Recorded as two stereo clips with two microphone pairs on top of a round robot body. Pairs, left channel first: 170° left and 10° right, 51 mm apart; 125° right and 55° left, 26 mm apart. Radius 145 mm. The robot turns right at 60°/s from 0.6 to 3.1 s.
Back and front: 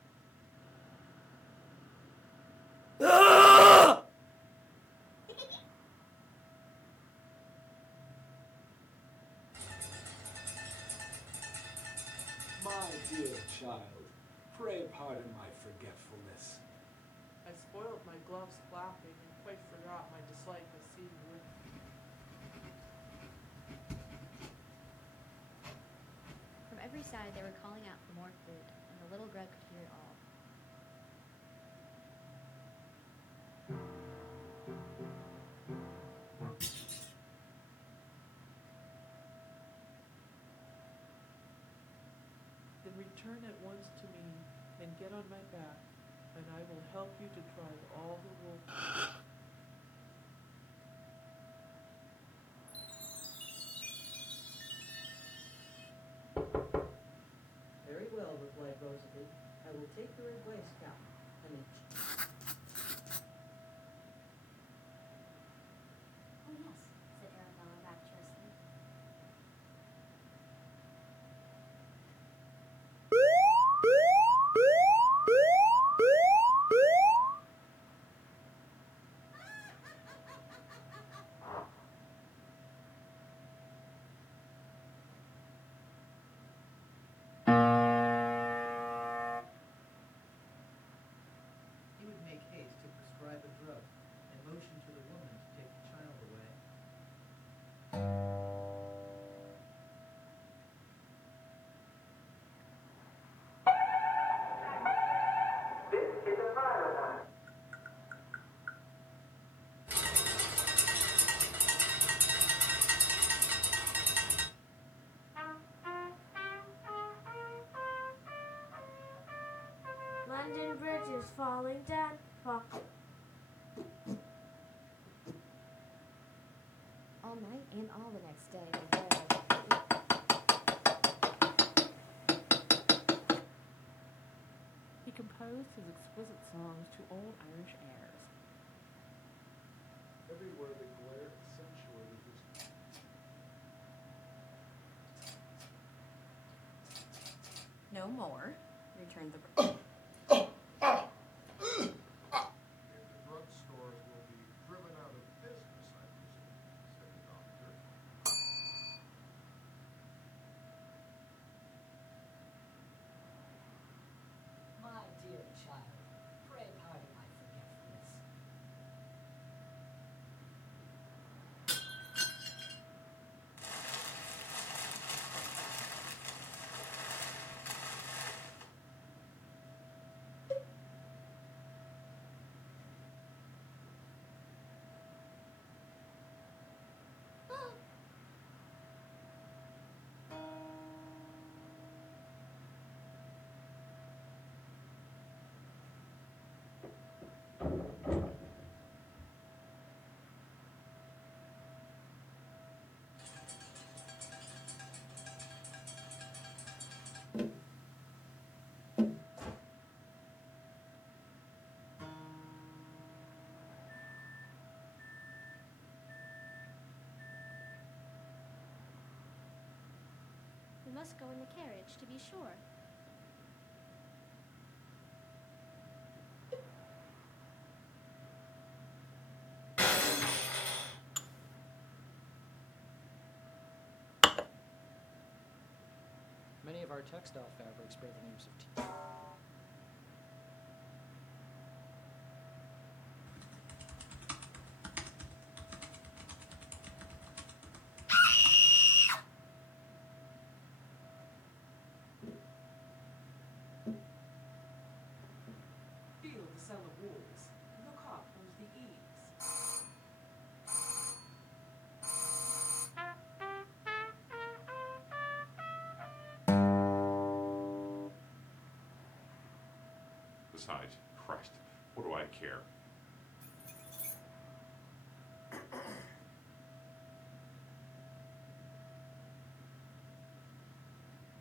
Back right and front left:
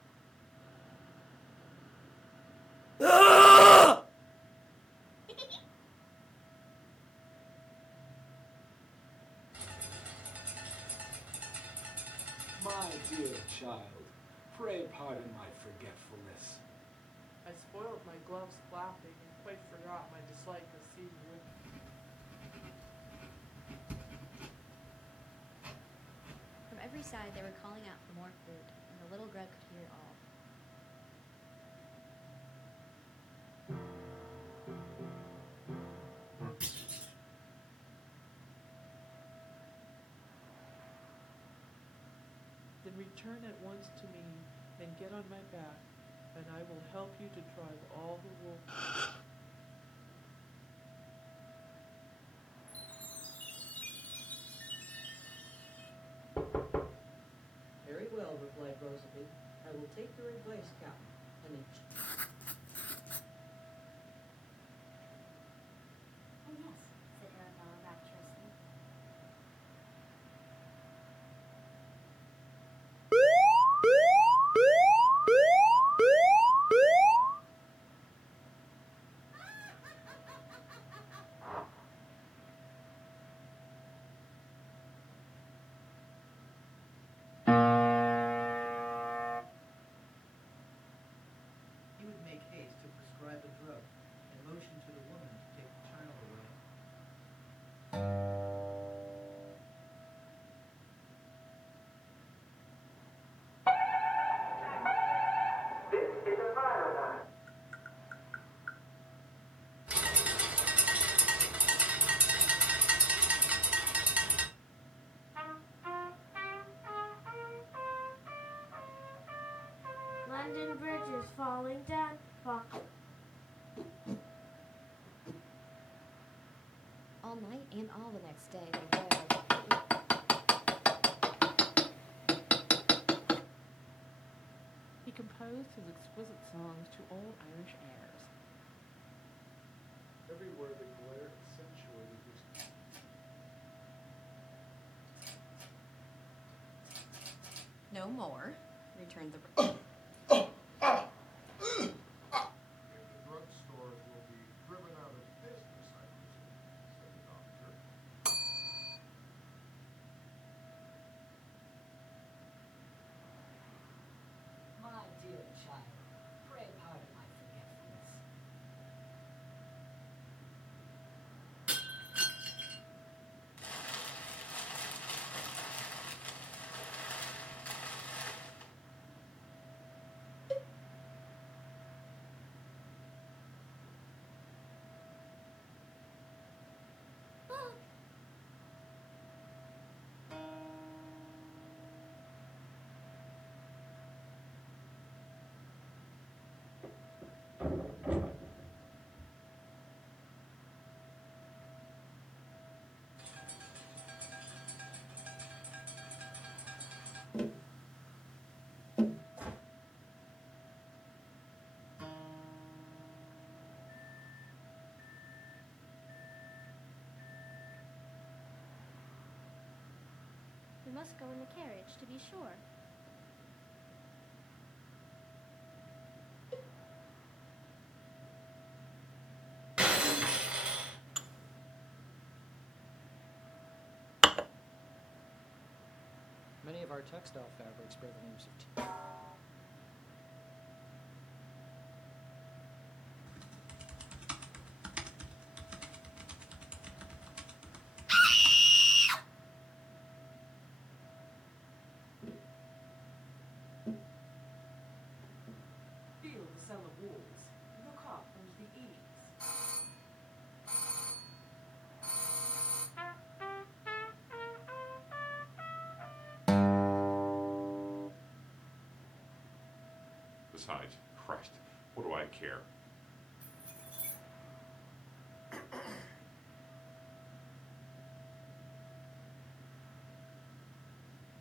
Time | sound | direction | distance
3.0 | a scream | 80° right | 0.7 m
5.3 | a giggle | 165° right | 1.7 m
9.5 | a bird | 35° left | 2.5 m
12.6 | a man speaking | 45° left | 2.5 m
17.4 | a woman speaking | 100° left | 2.5 m
21.5 | writing | 60° left | 5 m
26.7 | a woman speaking | straight behind | 1.2 m
33.7 | a piano | 80° left | 4 m
36.6 | a clunk | 90° left | 4.5 m
42.8 | a woman speaking | 40° left | 1.4 m
48.7 | a gasp | 75° right | 0.6 m
52.7 | a chime | 130° right | 2.0 m
56.4 | knocking | 95° right | 2 m
57.9 | a woman speaking | 120° left | 2.5 m
61.9 | writing | 120° right | 0.7 m
66.4 | a woman speaking | 70° left | 4.5 m
73.1 | an alarm | 5° right | 0.5 m
79.3 | laughter | 90° left | 4.5 m
81.4 | a whoosh | 140° left | 0.8 m
87.5 | a piano | 120° right | 1.4 m
92.0 | a man speaking | 50° left | 4.5 m
97.9 | a guitar | 105° left | 3 m
103.7 | a fire alarm | 155° right | 2.5 m
107.5 | tapping | 65° right | 1.9 m
109.9 | a bird | 45° left | 1.6 m
115.3 | a trumpet | 65° left | 5.5 m
120.3 | singing | 145° right | 0.9 m
122.7 | tape being pulled | 170° right | 1.9 m
127.2 | a woman speaking | 15° right | 1.0 m
128.7 | hammering | 150° right | 1.4 m
135.1 | a woman speaking | 160° right | 0.9 m
140.3 | a man speaking | 100° left | 3.5 m
142.5 | a camera shutter | 70° left | 5 m
147.9 | a woman speaking | 175° left | 1.6 m
149.6 | a shout | 75° right | 2 m
152.9 | a man speaking | 85° left | 6 m
158.2 | a bell | 5° left | 0.5 m
164.8 | a man speaking | 70° left | 5.5 m
171.7 | breaking glass | 85° left | 3 m
173.6 | crumpling | 140° right | 2.5 m
180.5 | a cowbell | 145° left | 1.7 m
187.5 | a squeak | 65° left | 1.1 m
190.3 | a guitar | 115° left | 2.5 m
196.8 | a thud | 90° left | 4 m
203.2 | a bird | 85° left | 2 m
207.3 | tapping | 80° right | 1.7 m
209.4 | a gunshot | 75° left | 5 m
212.0 | a guitar | 50° left | 4 m
213.9 | a microwave | 80° left | 4.5 m
220.8 | a woman speaking | 85° left | 1.2 m
226.5 | a cowbell | 70° right | 0.7 m
229.8 | breaking glass | 105° left | 3.5 m
231.2 | dishes clattering | 85° left | 0.5 m
236.6 | a man speaking | 80° left | 0.9 m
238.8 | a snare drum | 85° left | 5.5 m
243.3 | typing on a keyboard | 45° left | 1.7 m
248.1 | a scream | 145° left | 1.7 m
252.2 | tapping | 170° left | 2 m
256.2 | a woman speaking | 80° left | 5.5 m
259.4 | a doorbell | 165° right | 3 m
263.0 | a trumpet | 90° right | 0.7 m
266.5 | a guitar | 150° left | 0.7 m
270.5 | a man speaking | 100° left | 2 m
273.4 | keys jangling | 90° left | 4 m
275.5 | throat clearing | straight behind | 1.8 m